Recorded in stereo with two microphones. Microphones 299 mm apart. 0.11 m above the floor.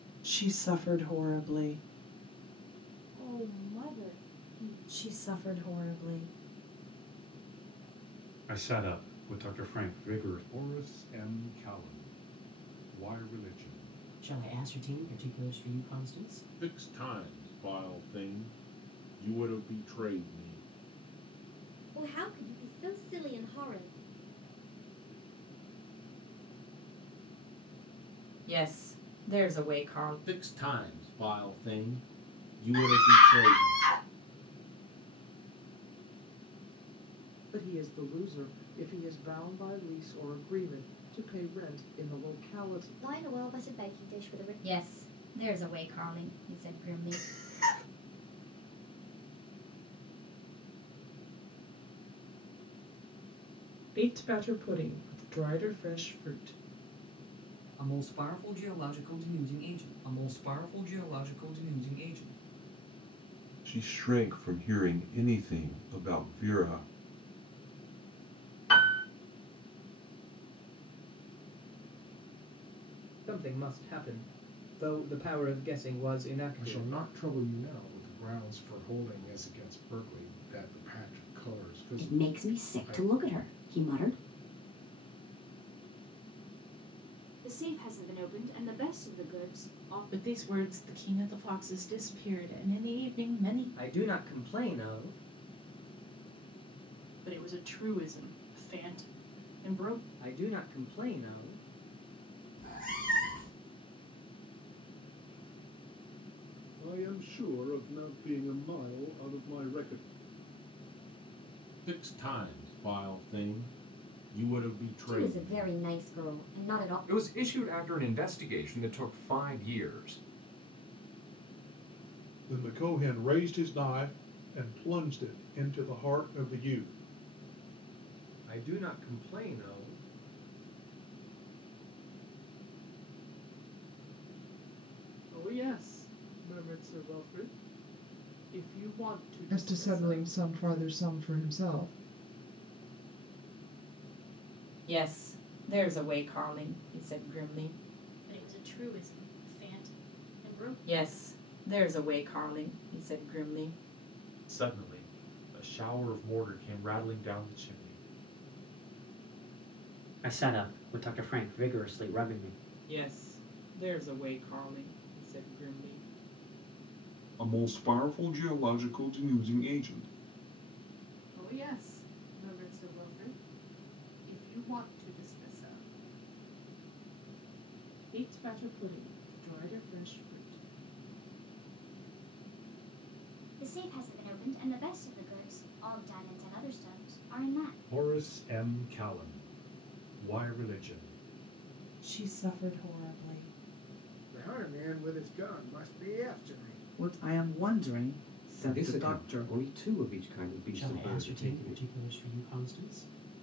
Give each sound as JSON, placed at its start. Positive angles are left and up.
{"t": 0.2, "sound": "a woman speaking", "side_deg": 15, "distance_m": 1.3}
{"t": 3.1, "sound": "a woman speaking", "side_deg": -15, "distance_m": 1.1}
{"t": 4.9, "sound": "a woman speaking", "side_deg": 10, "distance_m": 1.1}
{"t": 8.5, "sound": "a man speaking", "side_deg": 40, "distance_m": 2.0}
{"t": 10.5, "sound": "a man speaking", "side_deg": 45, "distance_m": 1.9}
{"t": 14.2, "sound": "a woman speaking", "side_deg": 25, "distance_m": 1.9}
{"t": 16.6, "sound": "a man speaking", "side_deg": 5, "distance_m": 1.5}
{"t": 21.9, "sound": "a woman speaking", "side_deg": 25, "distance_m": 1.8}
{"t": 28.5, "sound": "a woman speaking", "side_deg": -10, "distance_m": 1.2}
{"t": 30.3, "sound": "a man speaking", "side_deg": 15, "distance_m": 1.9}
{"t": 32.7, "sound": "a scream", "side_deg": -15, "distance_m": 1.7}
{"t": 37.5, "sound": "a woman speaking", "side_deg": 15, "distance_m": 1.4}
{"t": 43.0, "sound": "a woman speaking", "side_deg": 45, "distance_m": 1.6}
{"t": 44.6, "sound": "a woman speaking", "side_deg": -25, "distance_m": 1.2}
{"t": 47.1, "sound": "breathing", "side_deg": -30, "distance_m": 0.6}
{"t": 54.0, "sound": "a woman speaking", "side_deg": 40, "distance_m": 1.9}
{"t": 57.8, "sound": "a man speaking", "side_deg": 40, "distance_m": 2.0}
{"t": 60.0, "sound": "a man speaking", "side_deg": 45, "distance_m": 2.0}
{"t": 63.6, "sound": "a man speaking", "side_deg": -10, "distance_m": 1.3}
{"t": 68.7, "sound": "a piano", "side_deg": 50, "distance_m": 1.4}
{"t": 73.3, "sound": "a man speaking", "side_deg": 30, "distance_m": 1.7}
{"t": 76.6, "sound": "a man speaking", "side_deg": 5, "distance_m": 1.7}
{"t": 82.0, "sound": "a woman speaking", "side_deg": 20, "distance_m": 1.1}
{"t": 87.4, "sound": "a woman speaking", "side_deg": 0, "distance_m": 1.4}
{"t": 90.1, "sound": "a woman speaking", "side_deg": 35, "distance_m": 1.9}
{"t": 93.8, "sound": "a man speaking", "side_deg": 15, "distance_m": 1.1}
{"t": 97.2, "sound": "a woman speaking", "side_deg": 45, "distance_m": 1.8}
{"t": 100.2, "sound": "a man speaking", "side_deg": 20, "distance_m": 1.3}
{"t": 102.6, "sound": "a cat meowing", "side_deg": 30, "distance_m": 0.6}
{"t": 106.8, "sound": "a man speaking", "side_deg": 20, "distance_m": 1.4}
{"t": 111.9, "sound": "a man speaking", "side_deg": 15, "distance_m": 1.5}
{"t": 115.1, "sound": "a woman speaking", "side_deg": 10, "distance_m": 1.9}
{"t": 117.1, "sound": "a man speaking", "side_deg": -10, "distance_m": 1.1}
{"t": 122.5, "sound": "a man speaking", "side_deg": 25, "distance_m": 1.7}
{"t": 128.5, "sound": "a man speaking", "side_deg": 5, "distance_m": 1.5}
{"t": 135.3, "sound": "a woman speaking", "side_deg": 20, "distance_m": 1.3}
{"t": 139.5, "sound": "a woman speaking", "side_deg": -30, "distance_m": 1.4}
{"t": 144.9, "sound": "a woman speaking", "side_deg": 20, "distance_m": 1.7}
{"t": 148.3, "sound": "a woman speaking", "side_deg": 45, "distance_m": 2.0}
{"t": 150.9, "sound": "a woman speaking", "side_deg": 10, "distance_m": 1.3}
{"t": 154.5, "sound": "a man speaking", "side_deg": 10, "distance_m": 1.2}
{"t": 160.2, "sound": "a man speaking", "side_deg": 35, "distance_m": 1.4}
{"t": 162.9, "sound": "a woman speaking", "side_deg": 20, "distance_m": 1.2}
{"t": 167.4, "sound": "a man speaking", "side_deg": 20, "distance_m": 1.1}
{"t": 171.3, "sound": "a woman speaking", "side_deg": 45, "distance_m": 1.9}
{"t": 178.1, "sound": "a woman speaking", "side_deg": 20, "distance_m": 1.1}
{"t": 183.6, "sound": "a woman speaking", "side_deg": 50, "distance_m": 1.7}
{"t": 187.9, "sound": "a man speaking", "side_deg": 20, "distance_m": 1.6}
{"t": 192.0, "sound": "a woman speaking", "side_deg": 25, "distance_m": 1.7}
{"t": 194.3, "sound": "a man speaking", "side_deg": -5, "distance_m": 1.2}
{"t": 197.0, "sound": "a man speaking", "side_deg": 15, "distance_m": 1.3}
{"t": 198.7, "sound": "a man speaking", "side_deg": 15, "distance_m": 1.2}
{"t": 200.7, "sound": "a woman speaking", "side_deg": 45, "distance_m": 2.0}